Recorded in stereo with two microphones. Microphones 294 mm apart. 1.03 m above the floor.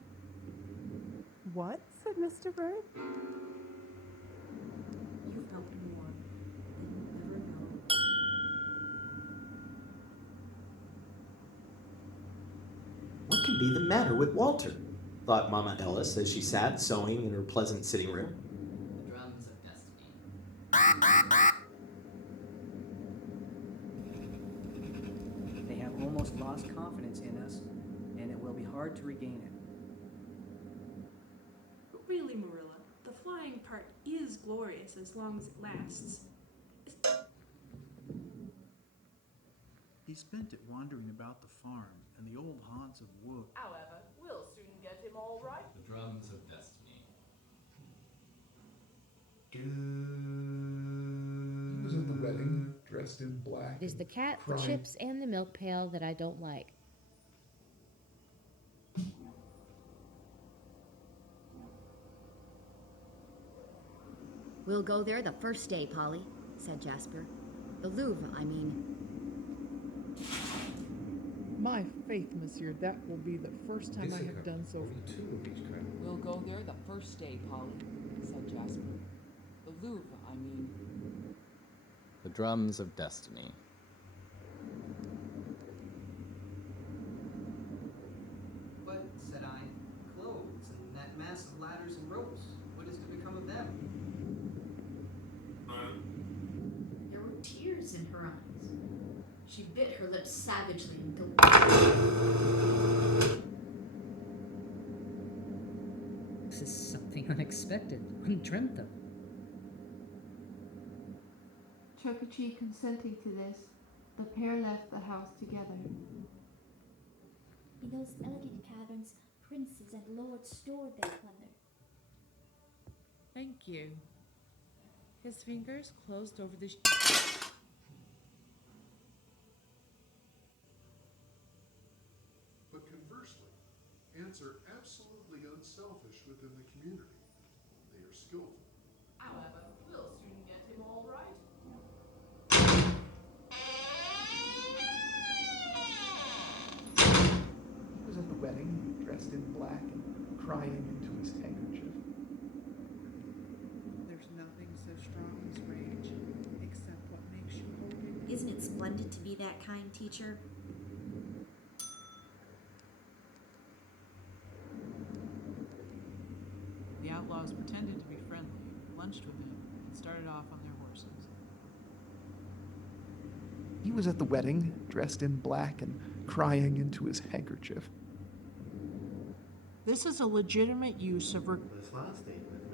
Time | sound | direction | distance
1.4 | a woman speaking | 10° right (ahead or behind) | 0.6 m
2.9 | a piano | 70° right (ahead or behind) | 1.8 m
5.2 | a woman speaking | 70° right (ahead or behind) | 4 m
7.9 | a bell | 20° right (ahead or behind) | 0.5 m
13.3 | a man speaking | 10° left (ahead or behind) | 3 m
19.0 | a man speaking | 75° left (ahead or behind) | 5.5 m
20.7 | an alarm | 25° left (ahead or behind) | 0.8 m
24.0 | writing | 70° right (ahead or behind) | 2 m
25.7 | a man speaking | centre (ahead or behind) | 1.6 m
31.9 | a woman speaking | 50° right (ahead or behind) | 3 m
37.0 | a cowbell | 65° right (ahead or behind) | 0.6 m
40.1 | a man speaking | 60° left (ahead or behind) | 1.5 m
43.5 | a woman speaking | 5° left (ahead or behind) | 4.5 m
45.7 | a man speaking | 80° left | 7.5 m
49.5 | singing | 75° left (ahead or behind) | 5 m
51.7 | a man speaking | 35° left (ahead or behind) | 4.5 m
53.8 | a woman speaking | 30° right (ahead or behind) | 0.6 m
59.0 | a snare drum | 80° left | 5.5 m
64.7 | a woman speaking | 40° right (ahead or behind) | 0.9 m
70.2 | crumpling | 20° left (ahead or behind) | 8.5 m
71.6 | a woman speaking | 30° right (ahead or behind) | 0.7 m
73.9 | a man speaking | 35° left (ahead or behind) | 3.5 m
76.0 | a woman speaking | 20° left (ahead or behind) | 1.9 m
82.2 | a man speaking | 15° left (ahead or behind) | 0.7 m
88.8 | a man speaking | 55° right (ahead or behind) | 8 m
95.7 | a man speaking | 90° left | 8 m
97.1 | a woman speaking | 65° left (ahead or behind) | 5.5 m
101.4 | a drill | 70° right (ahead or behind) | 1.5 m
106.5 | a man speaking | 35° left (ahead or behind) | 1.1 m
112.0 | a woman speaking | 75° left (ahead or behind) | 2 m
117.8 | a woman speaking | 30° right (ahead or behind) | 3 m
121.0 | boiling | 5° right (ahead or behind) | 3 m
123.3 | a woman speaking | 40° left (ahead or behind) | 1.1 m
126.8 | dishes clattering | centre (ahead or behind) | 1.4 m
132.7 | a man speaking | 45° right (ahead or behind) | 7 m
139.2 | a woman speaking | 70° left (ahead or behind) | 6.5 m
142.5 | a door slam | 70° left (ahead or behind) | 3 m
147.9 | a man speaking | 5° right (ahead or behind) | 5 m
154.1 | a woman speaking | 35° left (ahead or behind) | 2.5 m
158.3 | a woman speaking | 50° left (ahead or behind) | 2 m
161.8 | a bell | 50° left (ahead or behind) | 3 m
167.0 | a woman speaking | 80° left | 1.2 m
173.8 | a man speaking | centre (ahead or behind) | 0.8 m
179.9 | a woman speaking | 75° right (ahead or behind) | 0.7 m
181.7 | a man speaking | 65° right (ahead or behind) | 3.5 m